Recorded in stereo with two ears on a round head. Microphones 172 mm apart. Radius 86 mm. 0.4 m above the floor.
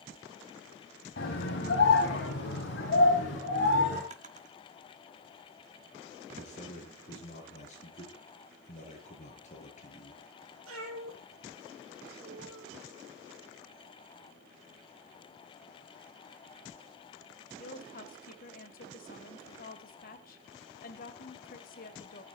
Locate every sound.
1.2 s a scream: 60° left (ahead or behind), 3.5 m; by 4.0 s 65° left (ahead or behind), 6.5 m
4.1 s a drawer: 40° right (ahead or behind), 1.3 m
6.3 s a man speaking: 40° left (ahead or behind), 6.5 m
10.7 s a cat meowing: 75° right (ahead or behind), 4.5 m
17.6 s a woman speaking: 45° left (ahead or behind), 2 m